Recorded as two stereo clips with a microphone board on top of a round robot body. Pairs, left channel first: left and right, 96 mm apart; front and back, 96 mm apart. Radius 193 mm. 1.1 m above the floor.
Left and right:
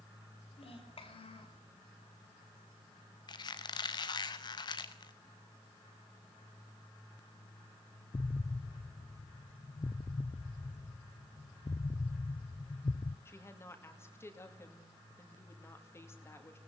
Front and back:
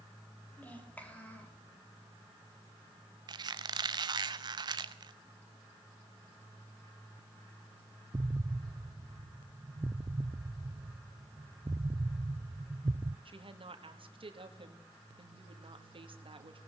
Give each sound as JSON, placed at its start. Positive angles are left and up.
{"t": 0.6, "sound": "a child speaking", "azimuth_deg": 75, "distance_m": 4.5}
{"t": 3.3, "sound": "a squeak", "azimuth_deg": 135, "distance_m": 0.6}
{"t": 8.1, "sound": "an explosion", "azimuth_deg": 125, "distance_m": 0.6}
{"t": 13.2, "sound": "a woman speaking", "azimuth_deg": 155, "distance_m": 2.5}